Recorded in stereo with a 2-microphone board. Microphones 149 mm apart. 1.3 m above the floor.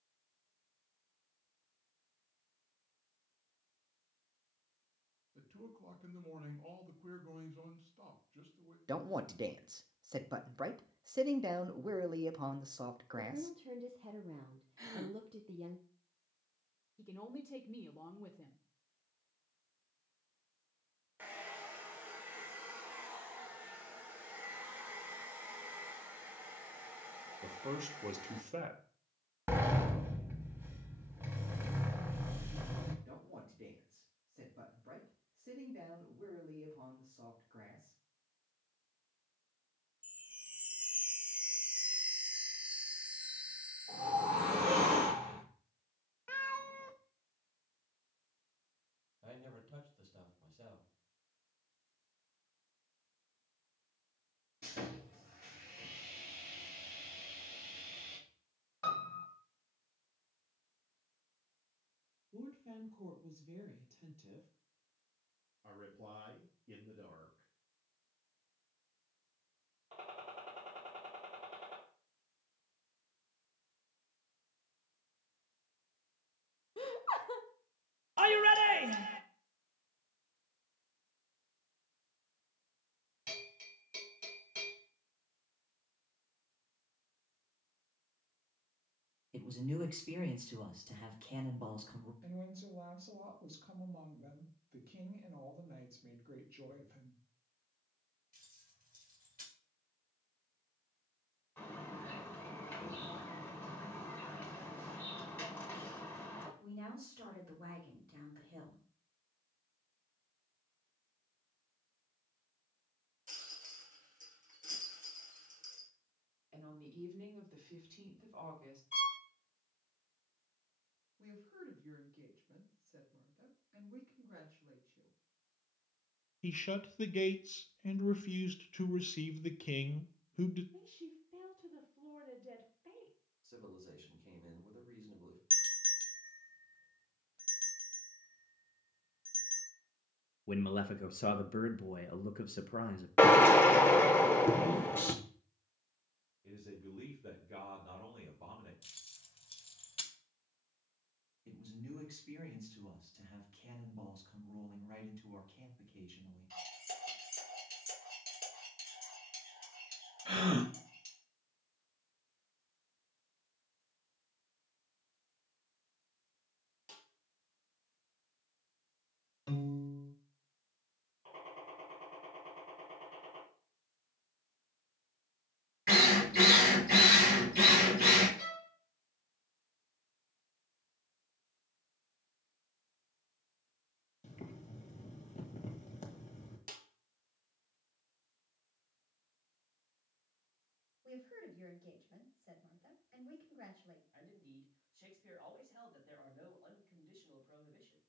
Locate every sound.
5.3 s a man speaking: 45° right (ahead or behind), 1.7 m
8.9 s a man speaking: 25° right (ahead or behind), 0.6 m
13.2 s a woman speaking: 40° right (ahead or behind), 0.6 m
14.8 s a gasp: 20° right (ahead or behind), 0.8 m
17.0 s a woman speaking: 10° left (ahead or behind), 0.8 m
21.2 s a hair dryer: 10° right (ahead or behind), 1.0 m
27.4 s a man speaking: 50° right (ahead or behind), 1.0 m
29.5 s a sliding door: 15° right (ahead or behind), 1.2 m
33.0 s a man speaking: 85° right, 2 m
40.0 s a chime: 5° right (ahead or behind), 0.6 m
43.9 s a whoosh: 85° right, 3 m
46.3 s a cat meowing: 10° left (ahead or behind), 0.6 m
49.2 s a man speaking: 45° right (ahead or behind), 2.5 m
54.6 s sawing: 85° right, 3 m
58.8 s a piano: 15° left (ahead or behind), 1.6 m
62.3 s a woman speaking: 50° right (ahead or behind), 3 m
65.6 s a man speaking: 80° right, 1.9 m
69.9 s a gunshot: 50° right (ahead or behind), 1.5 m
76.8 s laughter: 35° left (ahead or behind), 1.0 m
78.2 s a shout: 55° right (ahead or behind), 0.7 m
83.3 s a bell: 65° right (ahead or behind), 3.5 m
89.3 s a man speaking: 60° right (ahead or behind), 2 m
92.2 s a woman speaking: 80° right, 2.5 m
98.3 s keys jangling: 65° right (ahead or behind), 3.5 m
101.6 s a bird: 10° left (ahead or behind), 1.9 m
106.6 s a woman speaking: 85° right, 4 m
113.3 s a rattle: 55° right (ahead or behind), 1.5 m
116.5 s a woman speaking: 65° right (ahead or behind), 4 m
118.9 s a violin: 55° right (ahead or behind), 2.0 m
121.2 s a woman speaking: 85° right, 3.5 m
126.4 s a man speaking: 50° left (ahead or behind), 0.6 m
130.7 s a woman speaking: 55° right (ahead or behind), 2 m
133.4 s a man speaking: 65° right (ahead or behind), 2.5 m
135.5 s a doorbell: 35° right (ahead or behind), 1.6 m
140.5 s a man speaking: 60° left (ahead or behind), 0.5 m
143.2 s a drill: 15° left (ahead or behind), 0.8 m
146.4 s a man speaking: 60° right (ahead or behind), 2.5 m
148.8 s keys jangling: 35° left (ahead or behind), 0.7 m
151.4 s a man speaking: 85° right, 3 m
156.5 s cutlery clinking: 70° right (ahead or behind), 3 m
160.2 s a gasp: 35° right (ahead or behind), 1.2 m
166.9 s a snare drum: 55° right (ahead or behind), 1.4 m
169.5 s a piano: 20° left (ahead or behind), 1.3 m
171.2 s a gunshot: 55° right (ahead or behind), 3.5 m
175.9 s a drill: 80° right, 3 m
178.4 s a violin: 80° right, 4.5 m
184.2 s boiling: 45° left (ahead or behind), 1.1 m
186.7 s a snare drum: 65° right (ahead or behind), 0.7 m
191.0 s a woman speaking: 75° right (ahead or behind), 4.5 m
194.1 s a man speaking: 75° right (ahead or behind), 4.5 m